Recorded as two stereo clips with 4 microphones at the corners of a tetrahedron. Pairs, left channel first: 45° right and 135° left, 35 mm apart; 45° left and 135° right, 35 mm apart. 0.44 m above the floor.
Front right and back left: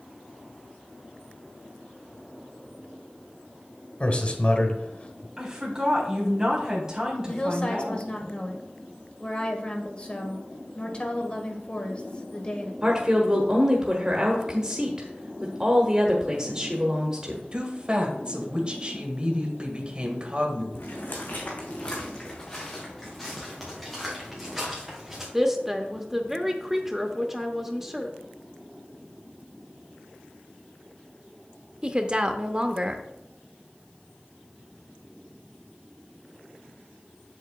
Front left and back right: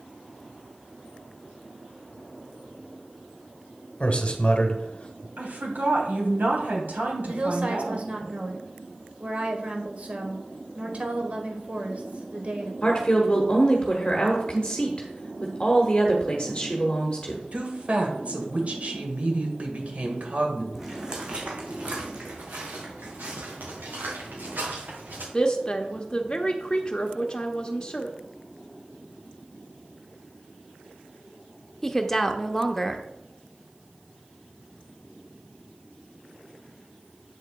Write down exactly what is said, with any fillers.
Ursus muttered. I forgot you've not had time to find out. The hillsides must not know it, where I have rambled so, nor tell the loving forests the day. Heartfield will only put her out of conceit with all the other places she belongs to. Two facts of which she immediately became cognizant. This, then, was the very creature of which I was in search. He could doubt no longer.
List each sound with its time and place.
4.0 s a man speaking: straight ahead, 1.4 m
5.4 s a woman speaking: 150° right, 3.5 m
7.3 s a woman speaking: 95° right, 1.7 m
12.8 s a woman speaking: 80° left, 1.2 m
17.5 s a woman speaking: 170° right, 2 m
20.7 s footsteps: 55° right, 2 m; by 25.2 s 140° right, 6.5 m
25.3 s a woman speaking: 60° left, 0.8 m
31.8 s a woman speaking: 110° left, 0.8 m